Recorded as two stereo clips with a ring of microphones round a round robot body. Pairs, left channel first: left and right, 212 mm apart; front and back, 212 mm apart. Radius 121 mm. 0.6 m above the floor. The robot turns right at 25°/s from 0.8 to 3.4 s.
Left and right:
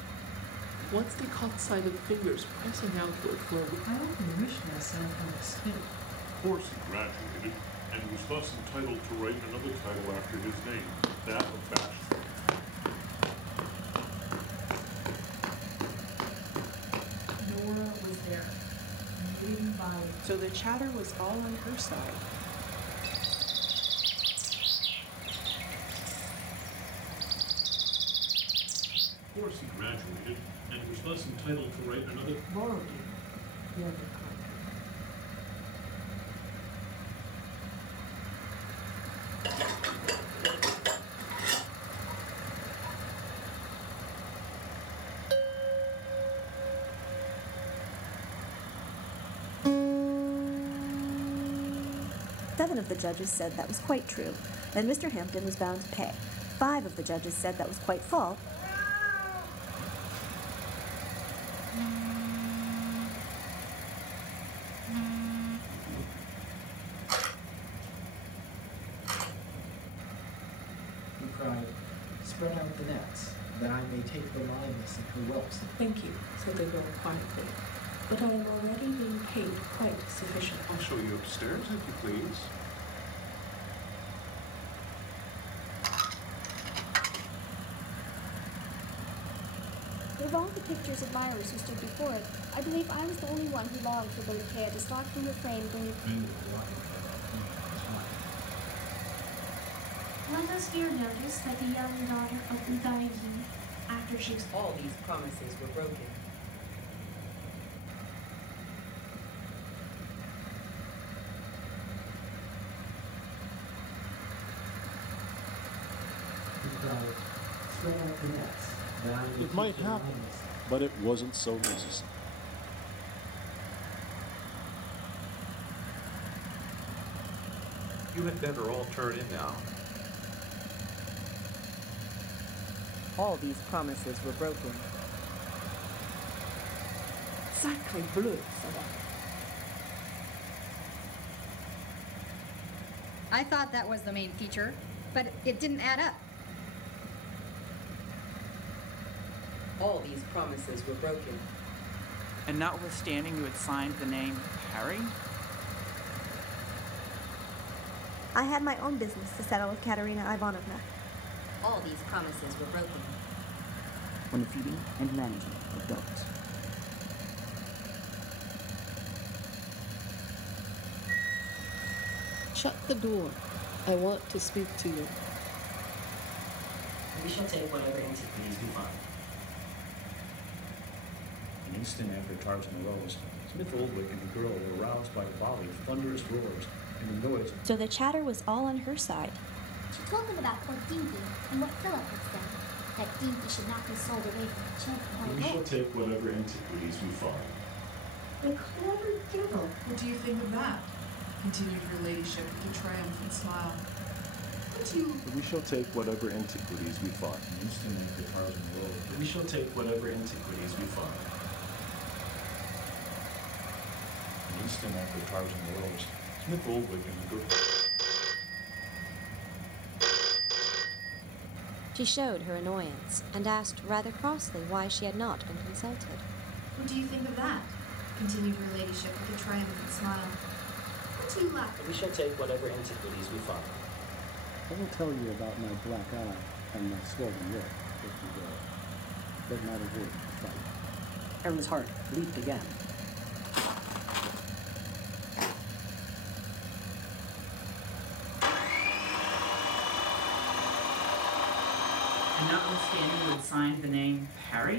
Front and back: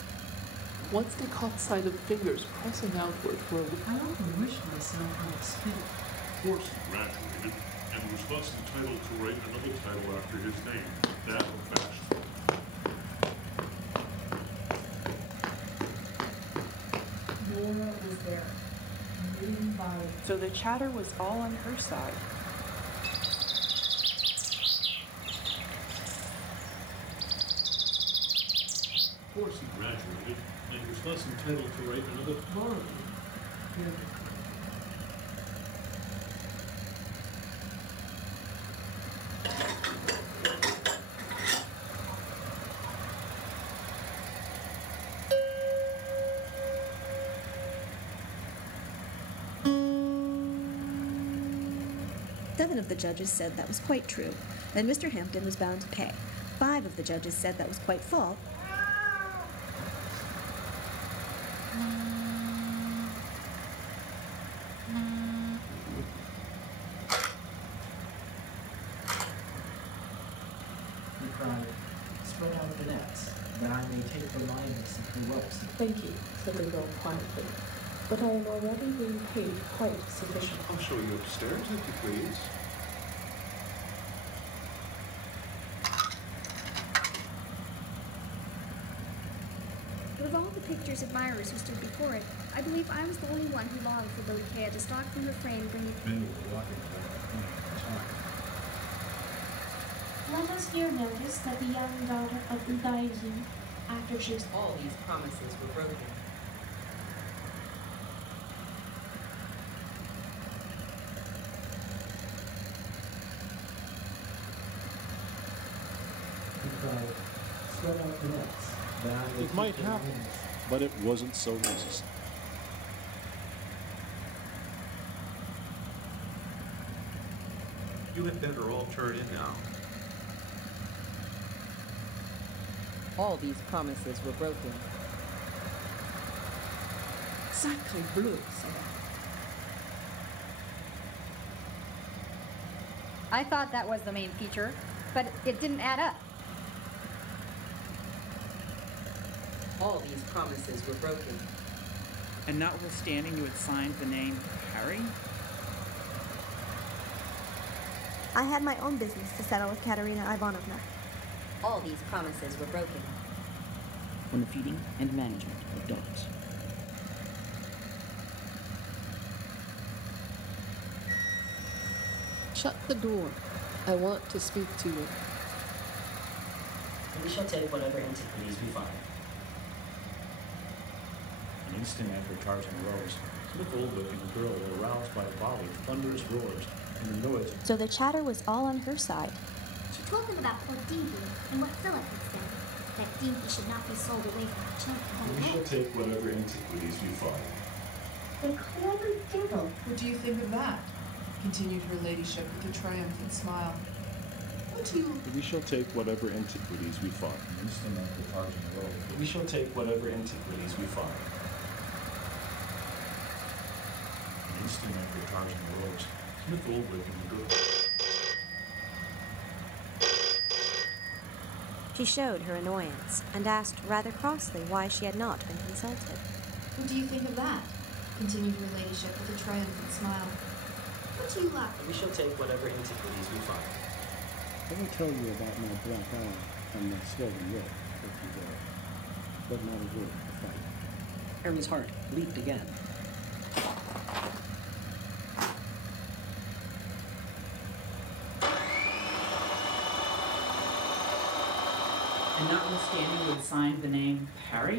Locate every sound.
0.9 s a woman speaking: 120° right, 1.6 m; by 3.8 s 55° right, 1.6 m
3.9 s a woman speaking: 135° left, 6 m
6.2 s a man speaking: 170° right, 5 m
11.0 s running footsteps: 40° right, 1.4 m; by 17.3 s 90° right, 8.5 m
17.4 s a woman speaking: 110° right, 9.5 m
20.2 s a woman speaking: 80° right, 1.6 m
23.0 s a bird: 120° right, 2 m
29.2 s a man speaking: 110° right, 9 m
32.5 s a woman speaking: 155° right, 5 m
39.4 s dishes clattering: 140° right, 5.5 m
45.3 s a bell: 125° right, 1.2 m
49.6 s a guitar: 160° right, 4.5 m
52.6 s a woman speaking: 15° left, 0.9 m
58.5 s a cat meowing: 130° left, 6.5 m
59.8 s a phone buzzing: 105° right, 1.7 m
65.7 s a camera shutter: 90° right, 9 m
71.2 s a man speaking: 135° left, 5.5 m
75.8 s a woman speaking: 75° left, 4 m
80.7 s a man speaking: 60° left, 2.5 m
85.8 s a dropped coin: 140° right, 1.8 m
90.2 s a woman speaking: 30° left, 1.2 m
96.0 s a man speaking: 90° right, 8.5 m
100.3 s a woman speaking: 110° right, 8 m
104.5 s a woman speaking: 145° left, 4 m
116.6 s a man speaking: 110° right, 6.5 m
119.4 s a man speaking: 135° left, 0.7 m
121.6 s a microwave: 130° right, 8.5 m
128.1 s a man speaking: 170° right, 3.5 m
133.2 s a woman speaking: 150° left, 0.6 m
137.5 s a woman speaking: 170° right, 1.6 m
143.3 s a woman speaking: 80° left, 1.1 m
149.8 s a woman speaking: 140° left, 3.5 m
152.5 s a woman speaking: straight ahead, 0.8 m
158.3 s a woman speaking: 40° left, 0.9 m
161.6 s a woman speaking: 90° left, 2.5 m
164.3 s a man speaking: 25° left, 0.7 m
171.1 s a flute: 110° right, 10 m
172.6 s a woman speaking: 130° left, 0.7 m
177.1 s a man speaking: 90° right, 6 m
181.7 s a man speaking: 125° left, 3 m
187.7 s a woman speaking: 55° right, 0.9 m
189.9 s a woman speaking: 40° left, 1.9 m
195.2 s a man speaking: 135° right, 6.5 m
198.4 s a woman speaking: 90° right, 8 m
199.9 s a woman speaking: 110° right, 6 m
205.2 s a man speaking: 25° left, 0.8 m
207.5 s a man speaking: 115° left, 5 m
209.1 s a man speaking: 115° right, 6 m
214.5 s a man speaking: 175° left, 3.5 m
217.5 s a phone ringing: 120° right, 0.7 m
221.9 s a woman speaking: 120° right, 0.6 m
226.8 s a woman speaking: 110° right, 6 m
231.8 s a man speaking: 155° left, 3.5 m
234.7 s a man speaking: 20° left, 0.9 m
241.4 s a man speaking: 165° right, 1.6 m
243.4 s footsteps: 50° left, 1.0 m; by 245.6 s 145° left, 1.7 m
248.4 s a blender: 70° left, 3 m
252.4 s a woman speaking: 110° right, 9 m